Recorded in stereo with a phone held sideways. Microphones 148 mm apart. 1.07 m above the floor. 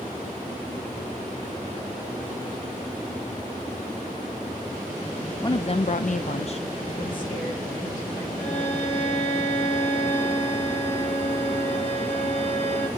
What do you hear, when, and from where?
5.4 s a woman speaking: 25° left (ahead or behind), 0.6 m
8.4 s a violin: 55° left (ahead or behind), 1.7 m